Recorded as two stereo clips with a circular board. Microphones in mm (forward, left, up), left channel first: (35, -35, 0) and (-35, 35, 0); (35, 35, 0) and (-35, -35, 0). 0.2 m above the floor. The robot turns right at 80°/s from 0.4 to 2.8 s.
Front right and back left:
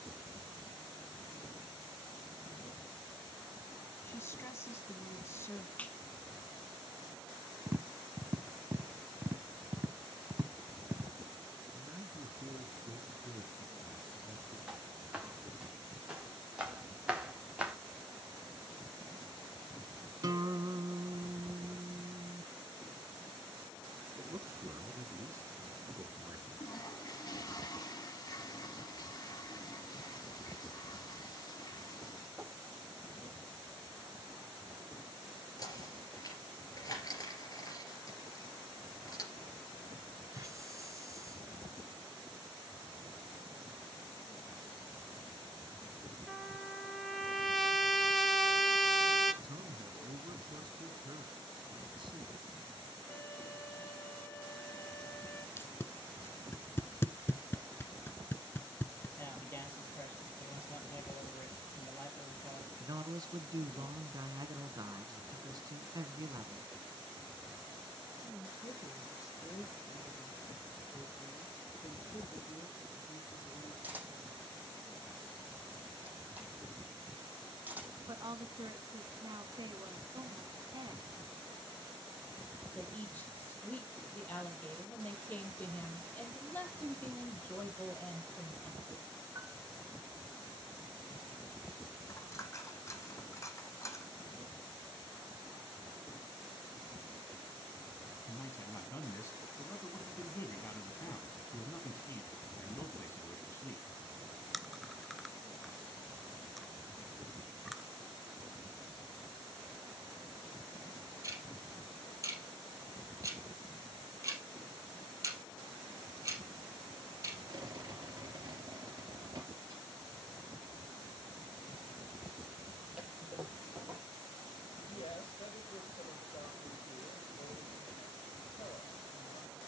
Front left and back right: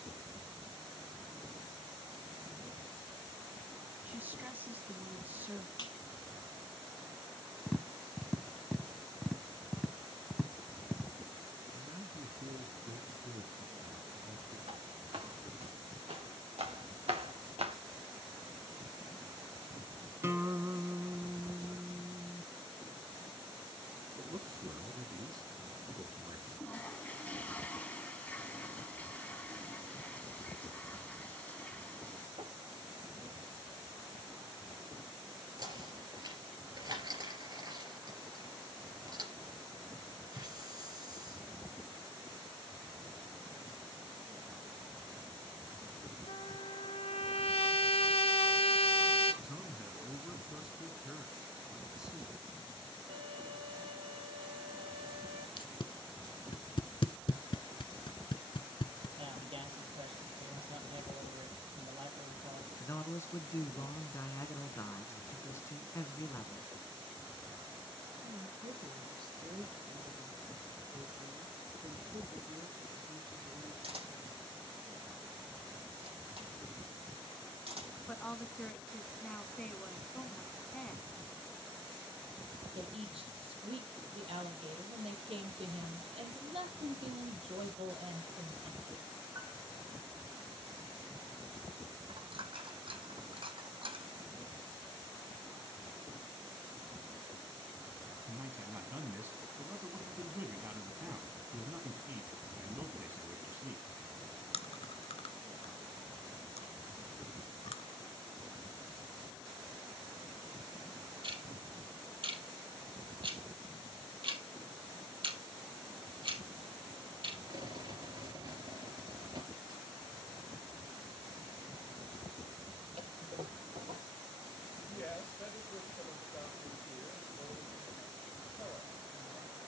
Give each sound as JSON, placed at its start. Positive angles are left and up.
{"t": 4.0, "sound": "a woman speaking", "azimuth_deg": -80, "distance_m": 1.3}
{"t": 5.8, "sound": "a clap", "azimuth_deg": 25, "distance_m": 1.3}
{"t": 7.7, "sound": "tapping", "azimuth_deg": 125, "distance_m": 0.7}
{"t": 11.7, "sound": "a man speaking", "azimuth_deg": -165, "distance_m": 2.0}
{"t": 14.7, "sound": "footsteps", "azimuth_deg": -145, "distance_m": 6.5}
{"t": 20.2, "sound": "a guitar", "azimuth_deg": 170, "distance_m": 0.7}
{"t": 24.2, "sound": "a man speaking", "azimuth_deg": -175, "distance_m": 2.0}
{"t": 26.6, "sound": "a toilet flushing", "azimuth_deg": -20, "distance_m": 0.6}
{"t": 32.4, "sound": "knocking", "azimuth_deg": -140, "distance_m": 6.5}
{"t": 35.6, "sound": "knocking", "azimuth_deg": -95, "distance_m": 3.0}
{"t": 40.3, "sound": "a hiss", "azimuth_deg": -175, "distance_m": 2.5}
{"t": 46.3, "sound": "a trumpet", "azimuth_deg": 45, "distance_m": 0.9}
{"t": 49.4, "sound": "a man speaking", "azimuth_deg": 145, "distance_m": 1.7}
{"t": 53.1, "sound": "a violin", "azimuth_deg": -115, "distance_m": 7.0}
{"t": 55.6, "sound": "tape being pulled", "azimuth_deg": 20, "distance_m": 0.7}
{"t": 59.2, "sound": "a man speaking", "azimuth_deg": -110, "distance_m": 5.5}
{"t": 62.8, "sound": "a man speaking", "azimuth_deg": 100, "distance_m": 2.0}
{"t": 68.2, "sound": "a woman speaking", "azimuth_deg": -95, "distance_m": 3.0}
{"t": 73.8, "sound": "a camera shutter", "azimuth_deg": -155, "distance_m": 5.5}
{"t": 78.1, "sound": "a woman speaking", "azimuth_deg": 120, "distance_m": 1.6}
{"t": 82.8, "sound": "a woman speaking", "azimuth_deg": -120, "distance_m": 6.0}
{"t": 89.3, "sound": "a piano", "azimuth_deg": 180, "distance_m": 2.0}
{"t": 92.1, "sound": "a dropped coin", "azimuth_deg": -105, "distance_m": 1.4}
{"t": 98.3, "sound": "a man speaking", "azimuth_deg": -85, "distance_m": 1.8}
{"t": 104.5, "sound": "chewing", "azimuth_deg": 45, "distance_m": 0.5}
{"t": 111.2, "sound": "ticking", "azimuth_deg": -170, "distance_m": 3.0}
{"t": 117.5, "sound": "a rattle", "azimuth_deg": -175, "distance_m": 4.0}
{"t": 123.0, "sound": "a toilet flushing", "azimuth_deg": -145, "distance_m": 6.5}
{"t": 124.9, "sound": "a woman speaking", "azimuth_deg": -30, "distance_m": 4.0}